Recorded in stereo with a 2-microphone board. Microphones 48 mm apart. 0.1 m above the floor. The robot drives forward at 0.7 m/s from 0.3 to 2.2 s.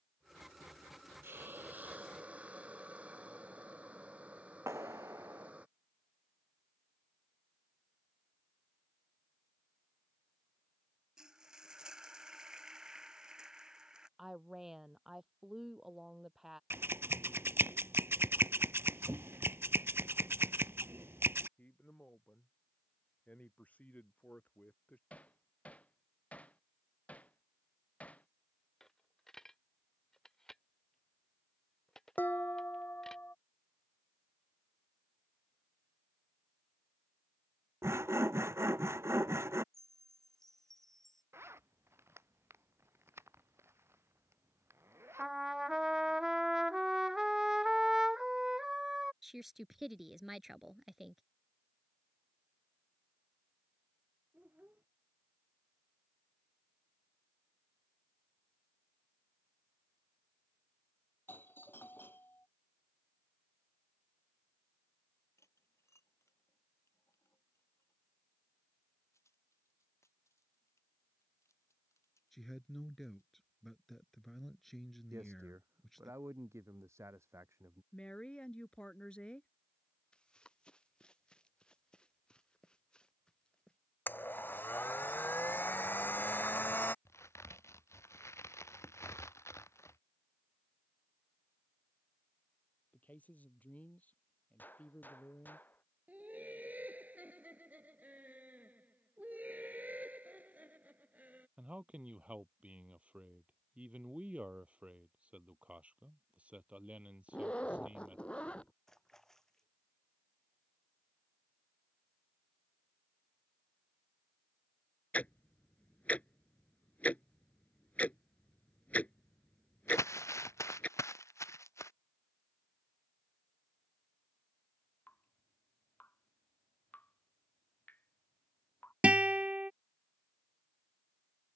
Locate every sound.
1.2 s a hiss: 60° right (ahead or behind); by 5.7 s 30° right (ahead or behind)
4.7 s a clap: 80° right
11.2 s frying: 15° right (ahead or behind)
14.2 s a woman speaking: 10° right (ahead or behind)
16.7 s scissors: 60° right (ahead or behind)
21.6 s a man speaking: 30° left (ahead or behind)
25.1 s hammering: 30° left (ahead or behind)
28.8 s a dropped coin: 10° left (ahead or behind)
32.2 s dishes clattering: 40° left (ahead or behind)
37.8 s sawing: 65° right (ahead or behind)
39.7 s a chime: 10° left (ahead or behind)
41.3 s a zipper: 65° right (ahead or behind)
45.2 s a trumpet: 10° right (ahead or behind)
49.2 s a woman speaking: 5° right (ahead or behind)
54.3 s a child speaking: 30° right (ahead or behind)
61.3 s a doorbell: 45° left (ahead or behind)
65.4 s cutlery clinking: 85° left
72.3 s a man speaking: 5° left (ahead or behind)
75.1 s a man speaking: 75° right (ahead or behind)
77.9 s a woman speaking: 20° left (ahead or behind)
80.1 s running footsteps: 20° left (ahead or behind)
84.1 s a blender: 45° left (ahead or behind)
87.0 s a crack: 70° left (ahead or behind)
92.9 s a man speaking: 35° left (ahead or behind)
94.6 s a gunshot: 40° left (ahead or behind)
96.1 s laughter: 35° right (ahead or behind)
101.6 s a man speaking: 30° right (ahead or behind)
107.3 s a zipper: 25° left (ahead or behind)
108.9 s a splash: 10° left (ahead or behind)
115.1 s ticking: 35° left (ahead or behind)
119.9 s crumpling: 85° left
125.1 s dripping: 40° left (ahead or behind)
129.0 s a guitar: 25° right (ahead or behind)